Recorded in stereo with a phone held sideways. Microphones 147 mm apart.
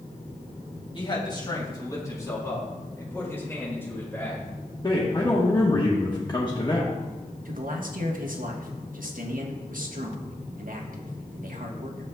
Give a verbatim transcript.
He had the strength to lift himself up and put his hand into his bag. Hey, I don't remember you if it comes to that. To the last year of his life, Justinian was strong and active and a hard worker.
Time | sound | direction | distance
0.9 | a man speaking | 35° left (ahead or behind) | 1.9 m
4.8 | a man speaking | 30° left (ahead or behind) | 1.1 m
7.5 | a man speaking | 65° right (ahead or behind) | 1.2 m